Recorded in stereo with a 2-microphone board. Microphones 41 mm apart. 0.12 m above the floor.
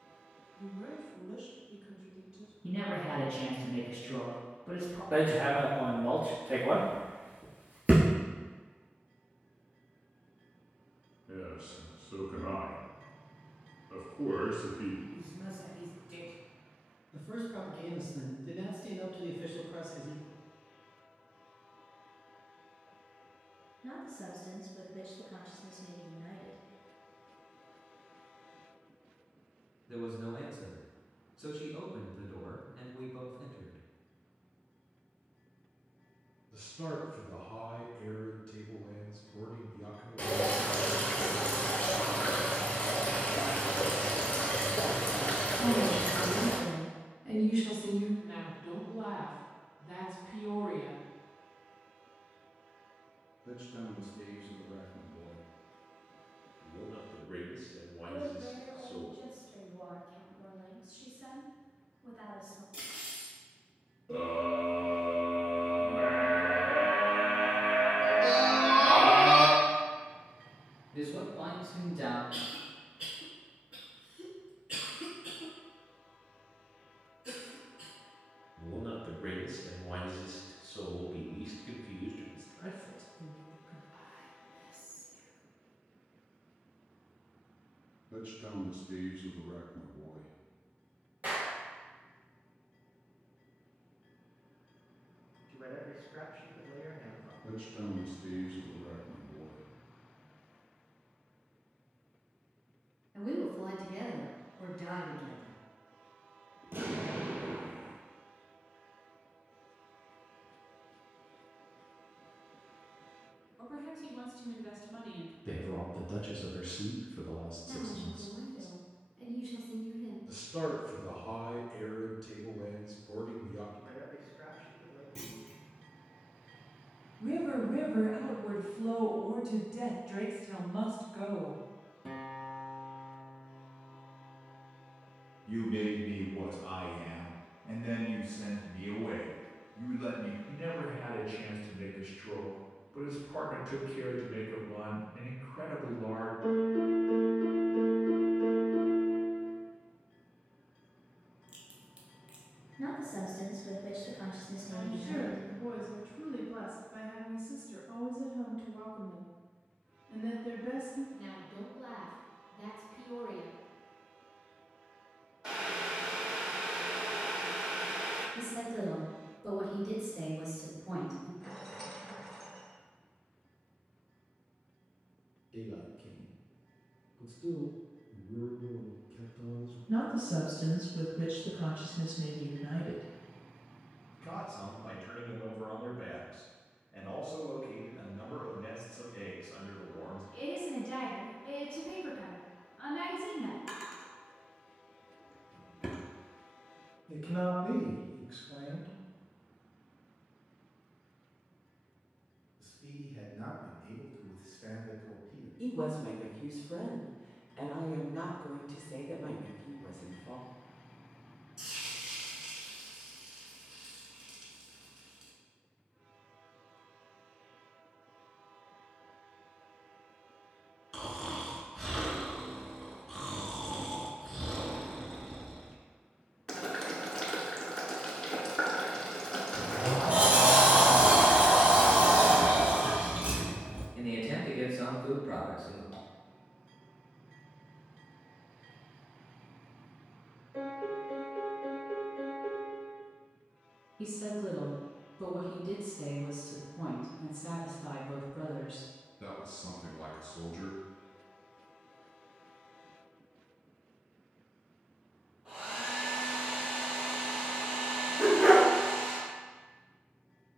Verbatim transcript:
You're very foolish, he contradicted. He never had a chance to make a straw, but his pa- Then you have it on mulch. Take one. Yes, so can I. Of course, if he... He smells like he's dead. The first propagandist, then, did not stand up to the official press as equal. Not the substance with which the consciousness may be united. There was no answer, so she opened the door, and we both entered. The start for the high, arid tablelands bordering Yakima. And you shall sing. Now, don't laugh. That's Peoria. Fetch down the staves of the rack, my boy. One of the greatest and wisest souls. Just a war camp Rawlings, she said, without a soul. It is what binds him down. Will not the greatest and wisest soul be least confused with his trifles? Fetch down the staves of the rack, my boy. She read every scrap she could lay her hand on. Fetch down the staves of the rack, my boy. And we will fly together, or die together. Or perhaps he wants to invest money in... They have robbed the Duchess of her sleep for the last six months. And you shall sing your hymn. The start for the high, arid tablelands bordering the Yakima. River, river, outward flow, or to death Drakestail must go. You made me what I am, and then you sent me away. You let me. He never had a chance to make a stroke, but his partner took care to make a run, an incredibly large... Not the substance with which the consciousness may be united. I'm sure the boys were truly blessed by having a sister always at home to welcome them, and that their best... Now don't laugh. That's Peoria. He said little, but what he did say was to the point. Daylight came, but still, the real world kept on its... Not the substance with which the consciousness may be united. Caught some by turning them over on their backs, and also located a number of nests of eggs under the warm... It isn't a dagger, it's a paper cutter. A magazine knife. It cannot be, he exclaimed. The Speedy had not been able to withstand the torpedo. He was my nephew's friend, and I am not going to say that my nephew was in fault. He said little, but what he did say was to the point and satisfied both brothers. That was something like a soldier.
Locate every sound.
0.6 s a woman speaking: 5° left (ahead or behind), 1.8 m; by 2.6 s 25° right (ahead or behind), 2 m
2.6 s a man speaking: 15° left (ahead or behind), 1.7 m
5.1 s hammering: 40° right (ahead or behind), 1.0 m
11.3 s a man speaking: 25° right (ahead or behind), 1.1 m
15.1 s a man speaking: 25° right (ahead or behind), 1.9 m
17.1 s a man speaking: 25° right (ahead or behind), 1.4 m
23.8 s a woman speaking: 15° left (ahead or behind), 1.7 m
29.9 s a man speaking: 15° right (ahead or behind), 1.1 m
36.5 s a man speaking: 25° left (ahead or behind), 1.2 m
40.2 s dripping: 35° left (ahead or behind), 0.7 m
45.6 s a woman speaking: 15° right (ahead or behind), 1.5 m
48.2 s a woman speaking: 10° right (ahead or behind), 1.2 m
53.5 s a man speaking: 25° right (ahead or behind), 1.1 m
56.6 s a man speaking: 15° left (ahead or behind), 1.6 m
58.1 s a woman speaking: 25° right (ahead or behind), 1.8 m
62.7 s cutlery clinking: 20° right (ahead or behind), 2.0 m
64.1 s a scream: centre (ahead or behind), 2.0 m
70.9 s a man speaking: centre (ahead or behind), 1.4 m
72.3 s a cough: 30° right (ahead or behind), 1.6 m
78.6 s a man speaking: 10° left (ahead or behind), 1.4 m
82.3 s a woman speaking: 25° left (ahead or behind), 1.3 m
83.9 s whispering: 35° right (ahead or behind), 1.7 m
88.1 s a man speaking: 35° right (ahead or behind), 1.3 m
91.2 s a clap: 45° right (ahead or behind), 1.6 m
95.5 s a man speaking: 20° right (ahead or behind), 1.1 m
97.4 s a man speaking: 25° right (ahead or behind), 1.5 m
103.1 s a woman speaking: centre (ahead or behind), 1.8 m
106.6 s an explosion: 70° right (ahead or behind), 0.6 m
113.6 s a woman speaking: centre (ahead or behind), 1.0 m
115.5 s a man speaking: 25° left (ahead or behind), 1.1 m
117.7 s a woman speaking: 5° right (ahead or behind), 1.5 m
120.3 s a man speaking: centre (ahead or behind), 1.3 m
123.7 s a man speaking: 15° right (ahead or behind), 1.3 m
125.2 s a clunk: 5° left (ahead or behind), 0.8 m
127.2 s a woman speaking: 20° right (ahead or behind), 1.0 m
132.1 s a guitar: 5° left (ahead or behind), 0.7 m
135.5 s a man speaking: 20° left (ahead or behind), 1.4 m
140.5 s a man speaking: 15° right (ahead or behind), 1.4 m
146.4 s a piano: 10° right (ahead or behind), 0.9 m
151.5 s a crack: 30° right (ahead or behind), 0.6 m
152.8 s a woman speaking: 30° right (ahead or behind), 1.5 m
154.7 s a woman speaking: 25° right (ahead or behind), 1.4 m
161.1 s a woman speaking: 5° left (ahead or behind), 1.6 m
165.4 s boiling: 20° right (ahead or behind), 0.9 m
168.3 s a woman speaking: 5° right (ahead or behind), 1.8 m
171.4 s a rattle: 10° left (ahead or behind), 0.7 m
175.5 s a man speaking: 25° right (ahead or behind), 1.8 m
179.9 s a woman speaking: 45° right (ahead or behind), 1.7 m
184.1 s a man speaking: 20° left (ahead or behind), 2.0 m
190.3 s a woman speaking: 25° left (ahead or behind), 1.5 m
193.7 s a drawer: 5° right (ahead or behind), 0.6 m
197.1 s a man speaking: 5° left (ahead or behind), 1.8 m
202.6 s a man speaking: centre (ahead or behind), 1.6 m
205.6 s a woman speaking: centre (ahead or behind), 1.3 m
211.6 s frying: 20° right (ahead or behind), 1.0 m
220.9 s snoring: centre (ahead or behind), 0.6 m
226.5 s boiling: 15° left (ahead or behind), 0.7 m
229.5 s a sliding door: 35° right (ahead or behind), 0.7 m
233.9 s a man speaking: 5° right (ahead or behind), 1.9 m
235.9 s tapping: 20° left (ahead or behind), 1.2 m
240.5 s a piano: 60° right (ahead or behind), 0.7 m
244.0 s a woman speaking: 15° left (ahead or behind), 1.5 m
249.2 s a man speaking: 15° left (ahead or behind), 1.5 m
255.4 s a hair dryer: 15° right (ahead or behind), 1.4 m
258.2 s a dog barking: centre (ahead or behind), 0.6 m